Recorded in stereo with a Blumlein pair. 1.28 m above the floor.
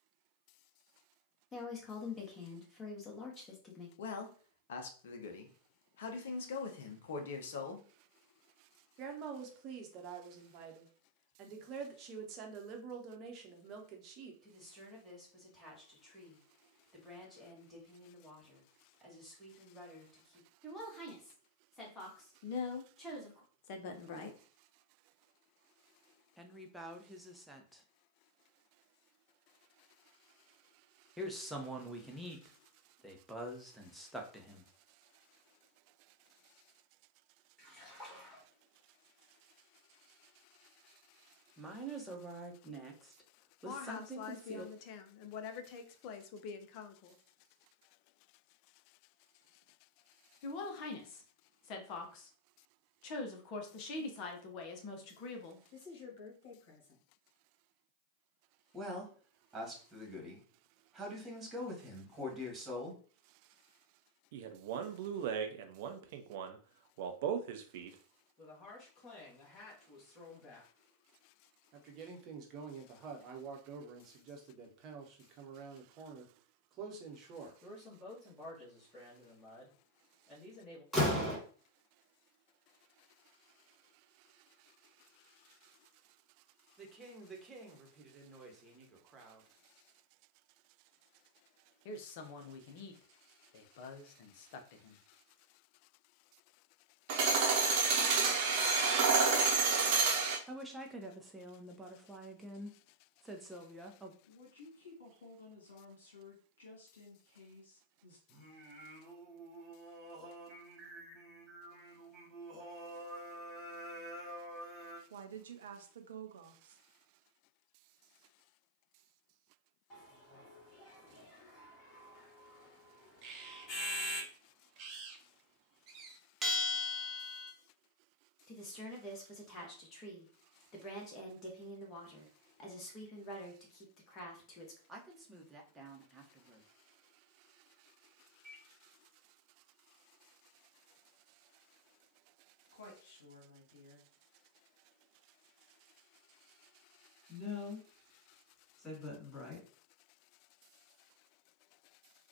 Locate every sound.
1.5 s a woman speaking: 20° left, 1.5 m
4.0 s a man speaking: 60° left, 0.7 m
9.0 s a woman speaking: 35° right, 0.9 m
14.4 s a woman speaking: 5° left, 2 m
20.6 s a woman speaking: 5° left, 1.7 m
22.4 s a woman speaking: 50° left, 0.7 m
26.4 s a woman speaking: 5° right, 0.7 m
31.2 s a man speaking: straight ahead, 0.9 m
37.6 s a splash: 10° left, 2 m
41.6 s a woman speaking: 5° right, 1.1 m
43.6 s a woman speaking: 45° left, 0.6 m
50.4 s a woman speaking: 40° left, 0.9 m
55.7 s a woman speaking: 50° left, 1.8 m
58.7 s a man speaking: 15° right, 1.5 m
64.3 s a man speaking: 50° right, 0.6 m
68.4 s a woman speaking: 30° left, 1.8 m
71.7 s a man speaking: 35° right, 1.0 m
77.6 s a man speaking: 15° left, 1.6 m
80.9 s a door slam: straight ahead, 2.5 m
86.8 s a woman speaking: 20° right, 1.1 m
91.8 s a man speaking: 50° left, 0.6 m
97.1 s hammering: 50° right, 0.9 m
100.5 s a woman speaking: 10° right, 0.6 m
104.2 s a woman speaking: 65° left, 1.5 m
108.3 s singing: 20° right, 1.5 m
115.1 s a woman speaking: 65° right, 0.6 m
119.9 s a bell: 30° left, 2 m
123.2 s a bird: 35° right, 0.7 m
126.4 s a bell: 15° right, 0.7 m
128.5 s a woman speaking: 30° left, 1.5 m
134.9 s a woman speaking: 10° right, 1.0 m
138.4 s a microwave: 30° left, 2 m
142.7 s a woman speaking: 65° left, 1.3 m
147.3 s a woman speaking: 5° left, 2.5 m